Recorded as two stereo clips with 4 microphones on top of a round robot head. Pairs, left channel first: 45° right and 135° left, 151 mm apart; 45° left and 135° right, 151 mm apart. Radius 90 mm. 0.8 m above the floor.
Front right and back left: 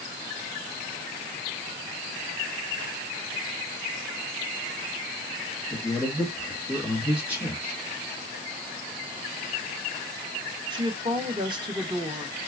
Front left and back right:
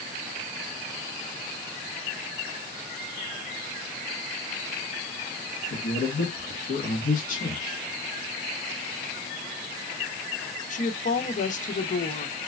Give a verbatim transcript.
But what of the picture on his chest? She had followed us to the door.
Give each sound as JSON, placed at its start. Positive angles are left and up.
{"t": 5.7, "sound": "a man speaking", "azimuth_deg": 55, "distance_m": 1.8}
{"t": 10.7, "sound": "a woman speaking", "azimuth_deg": 75, "distance_m": 1.0}